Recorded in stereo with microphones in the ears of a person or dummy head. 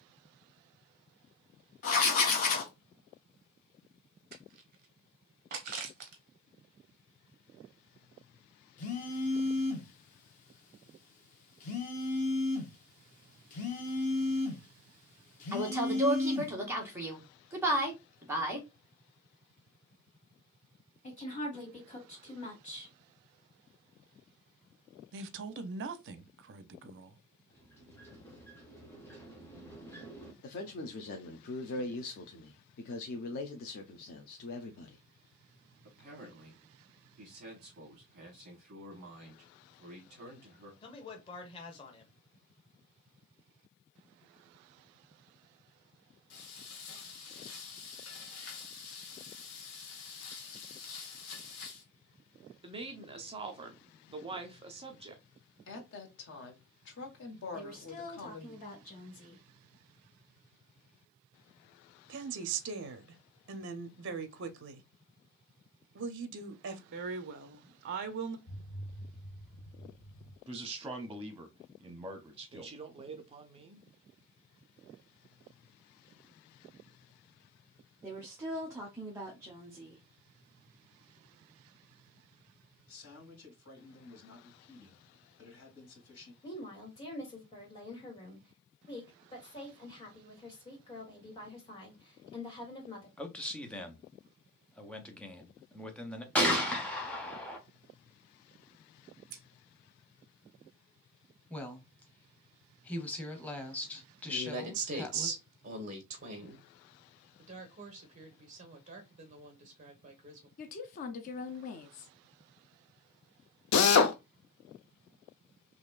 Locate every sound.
1.8 s writing: 50° left (ahead or behind), 0.9 m
4.3 s crushing: 55° right (ahead or behind), 1.1 m
8.8 s a phone buzzing: 50° left (ahead or behind), 1.1 m
15.5 s a woman speaking: 15° right (ahead or behind), 1.4 m
21.0 s a woman speaking: 40° left (ahead or behind), 2 m
25.1 s a man speaking: 65° right (ahead or behind), 0.6 m
27.5 s a sliding door: 10° left (ahead or behind), 1.1 m
30.4 s a man speaking: 55° left (ahead or behind), 0.6 m
35.8 s a man speaking: 55° right (ahead or behind), 1.2 m
40.8 s a man speaking: 35° left (ahead or behind), 1.1 m
46.3 s frying: 85° left, 1.4 m
52.6 s a woman speaking: 30° right (ahead or behind), 0.7 m
55.7 s a woman speaking: 70° left (ahead or behind), 1.4 m
57.5 s a woman speaking: 45° left (ahead or behind), 1.5 m
62.1 s a woman speaking: 65° right (ahead or behind), 0.7 m
66.9 s a woman speaking: 60° right (ahead or behind), 0.6 m
68.5 s an explosion: 75° left (ahead or behind), 2.5 m
70.5 s a man speaking: 15° right (ahead or behind), 0.6 m
72.5 s a man speaking: 35° right (ahead or behind), 0.7 m
78.0 s a woman speaking: 15° right (ahead or behind), 0.9 m
82.9 s a man speaking: 80° left, 2 m
86.4 s a woman speaking: 30° left (ahead or behind), 2 m
93.2 s a man speaking: 5° left (ahead or behind), 0.7 m
96.3 s a gunshot: 10° left (ahead or behind), 1.0 m
99.3 s scissors: 55° right (ahead or behind), 1.4 m
101.5 s a woman speaking: 10° left (ahead or behind), 0.8 m
104.3 s a man speaking: 45° right (ahead or behind), 1.3 m
107.4 s a woman speaking: 40° right (ahead or behind), 1.3 m
110.6 s a woman speaking: 50° left (ahead or behind), 0.5 m
113.7 s a drill: 75° left (ahead or behind), 0.6 m